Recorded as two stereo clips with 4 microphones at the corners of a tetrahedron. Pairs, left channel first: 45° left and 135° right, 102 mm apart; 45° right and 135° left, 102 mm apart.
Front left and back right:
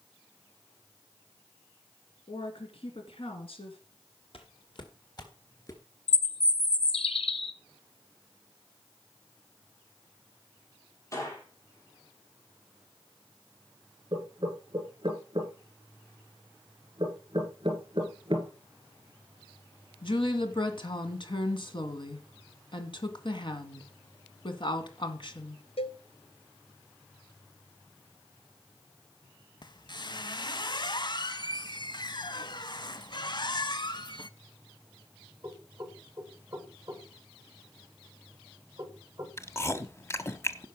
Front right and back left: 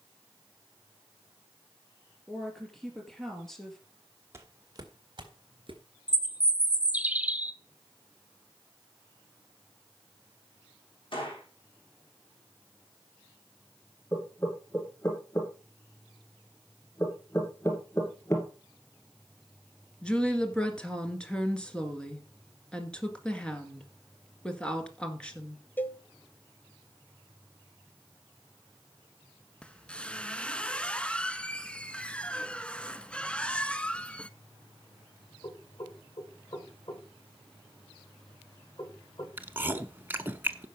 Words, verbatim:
Or I could keep accounts of Julie Le Breton turned slowly and took the hand without unction.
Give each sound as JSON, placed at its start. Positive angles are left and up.
{"t": 2.3, "sound": "a woman speaking", "azimuth_deg": 40, "distance_m": 2.5}
{"t": 4.3, "sound": "footsteps", "azimuth_deg": 70, "distance_m": 1.9}
{"t": 6.1, "sound": "a bird", "azimuth_deg": 60, "distance_m": 0.9}
{"t": 11.1, "sound": "a gunshot", "azimuth_deg": -15, "distance_m": 4.5}
{"t": 14.1, "sound": "knocking", "azimuth_deg": -100, "distance_m": 2.5}
{"t": 20.0, "sound": "a woman speaking", "azimuth_deg": 35, "distance_m": 2.0}
{"t": 25.8, "sound": "a cowbell", "azimuth_deg": 25, "distance_m": 0.6}
{"t": 29.6, "sound": "a squeak", "azimuth_deg": 30, "distance_m": 0.6}
{"t": 35.4, "sound": "knocking", "azimuth_deg": -70, "distance_m": 10.0}
{"t": 39.4, "sound": "chewing", "azimuth_deg": 85, "distance_m": 1.0}